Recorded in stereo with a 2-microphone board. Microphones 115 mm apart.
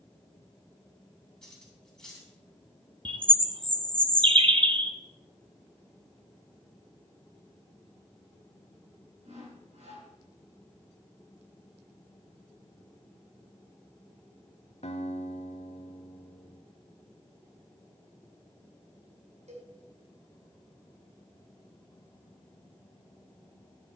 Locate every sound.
1.4 s cutlery clinking: 5° left (ahead or behind), 3 m
3.0 s a bird: 45° right (ahead or behind), 0.9 m
9.2 s sawing: 70° right (ahead or behind), 5 m
14.8 s a guitar: 65° left (ahead or behind), 1.2 m
19.5 s a cowbell: 75° right (ahead or behind), 3.5 m